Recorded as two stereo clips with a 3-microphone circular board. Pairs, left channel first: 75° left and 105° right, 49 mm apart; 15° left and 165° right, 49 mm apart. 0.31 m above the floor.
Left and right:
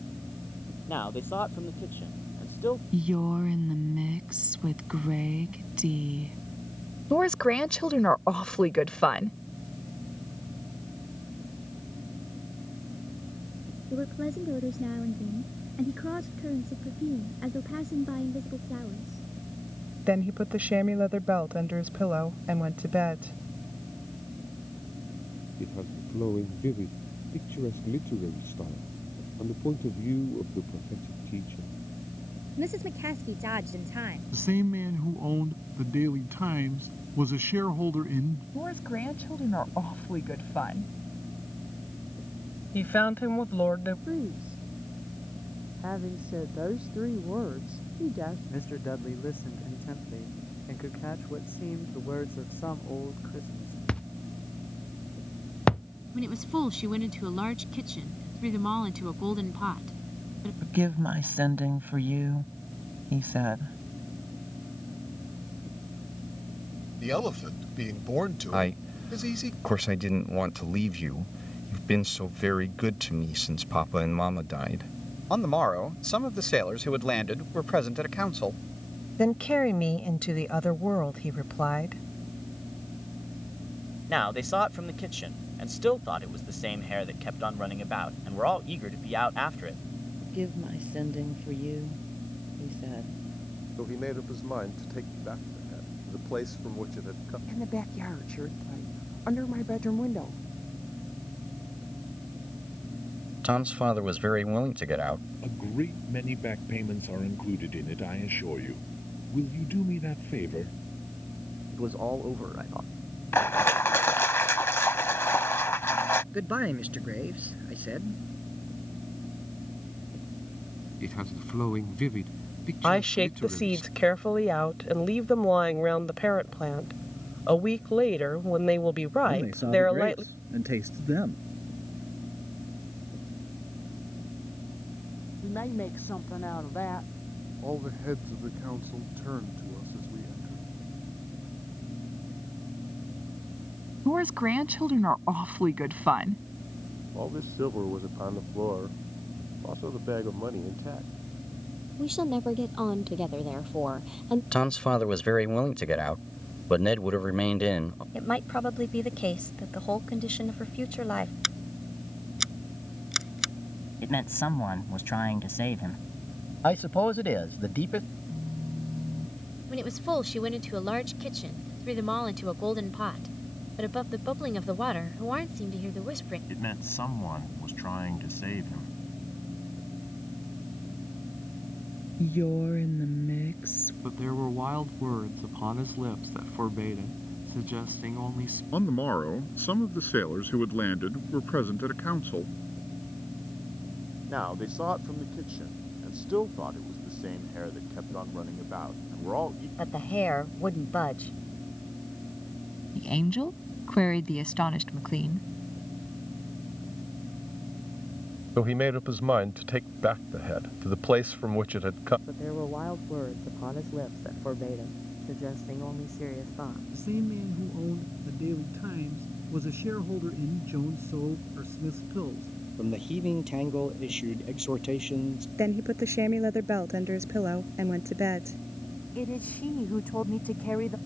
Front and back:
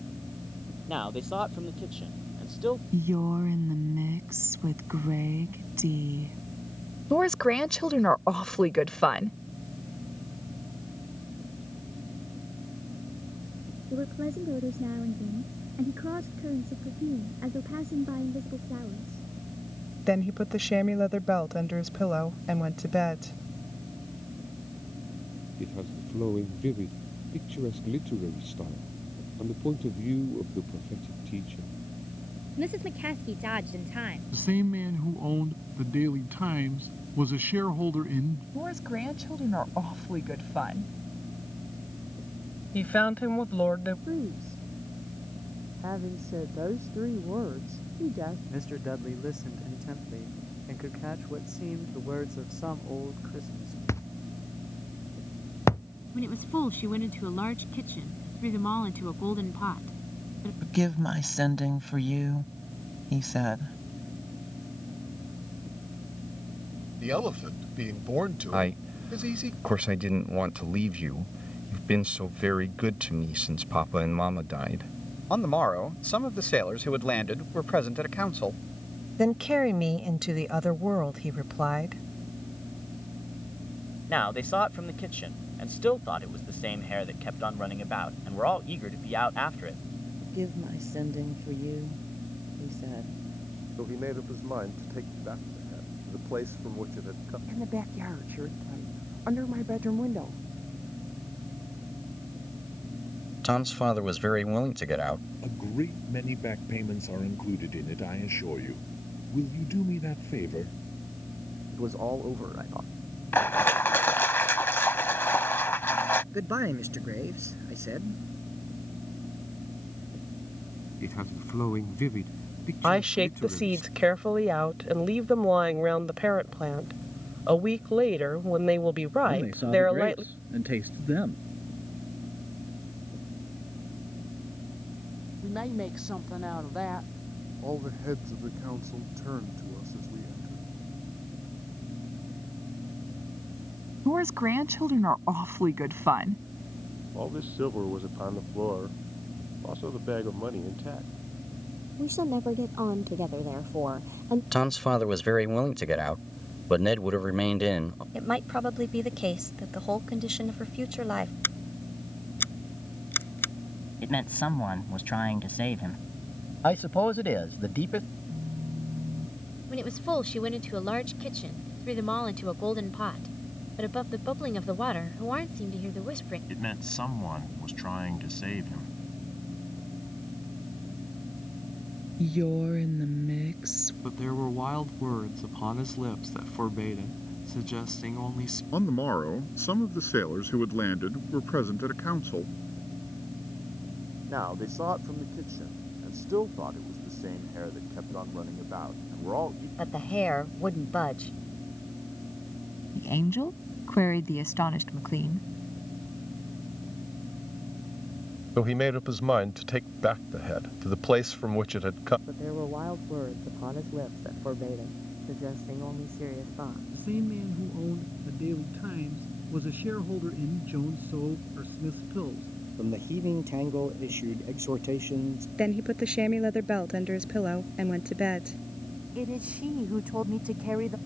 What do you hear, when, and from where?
0.9 s a man speaking: 120° left; by 2.8 s 115° left
2.9 s a woman speaking: 170° right
7.1 s a woman speaking: 60° left
13.9 s a woman speaking: 170° left
20.1 s a woman speaking: 75° right
25.6 s a man speaking: 110° left
32.6 s a woman speaking: 105° right
34.3 s a man speaking: 125° right
38.5 s a woman speaking: 115° left
42.7 s a woman speaking: 55° left
44.1 s a woman speaking: 170° right
48.5 s a man speaking: 120° left
53.9 s a thud: 5° left
56.1 s a woman speaking: 25° right
60.6 s a woman speaking: 75° right
67.0 s a man speaking: 160° left
68.5 s a man speaking: 170° left
75.3 s a man speaking: 15° left
79.2 s a woman speaking: 125° left
84.1 s a man speaking: 20° right
90.2 s a woman speaking: 165° right
93.8 s a man speaking: 160° left
97.5 s a woman speaking: 145° left
103.4 s a man speaking: 70° right
105.4 s a man speaking: 30° left
111.7 s a man speaking: 160° right
113.3 s crushing: 50° left
116.3 s a man speaking: 160° right
121.0 s a man speaking: 5° left
122.8 s a woman speaking: 140° left
129.2 s a man speaking: 115° right
135.4 s a woman speaking: 120° left
137.6 s a man speaking: 150° right
144.1 s a woman speaking: 155° right
147.1 s a man speaking: 110° right
152.0 s a woman speaking: 175° left
154.5 s a man speaking: 90° left
158.1 s a woman speaking: 125° left
161.4 s scissors: 25° right
164.0 s a man speaking: 60° left
166.6 s a man speaking: 45° left
168.1 s a phone buzzing: 175° left
169.7 s a woman speaking: 25° right
176.5 s a man speaking: 85° left
182.2 s a woman speaking: 115° left
184.0 s a man speaking: 60° right
188.7 s a man speaking: 35° left
194.3 s a man speaking: 170° right
199.8 s a woman speaking: 55° left
202.9 s a woman speaking: 10° left
208.6 s a man speaking: 90° right
212.3 s a man speaking: 160° left
216.9 s a man speaking: 120° right
222.8 s a man speaking: 175° left
225.6 s a woman speaking: 95° right
229.2 s a man speaking: 135° left